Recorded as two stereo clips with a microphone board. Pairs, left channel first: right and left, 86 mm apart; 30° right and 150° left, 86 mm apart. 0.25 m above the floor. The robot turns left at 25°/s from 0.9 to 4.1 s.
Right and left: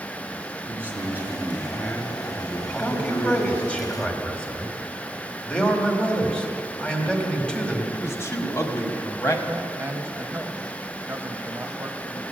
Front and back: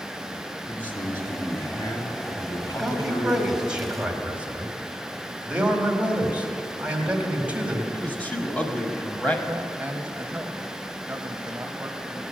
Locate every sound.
0.7 s a man speaking: 30° left, 2.5 m; by 3.8 s 40° right, 2.5 m
2.8 s a man speaking: 120° right, 1.7 m; by 7.8 s 155° right, 1.7 m
7.9 s a man speaking: 80° right, 1.6 m
9.5 s a man speaking: 110° left, 1.0 m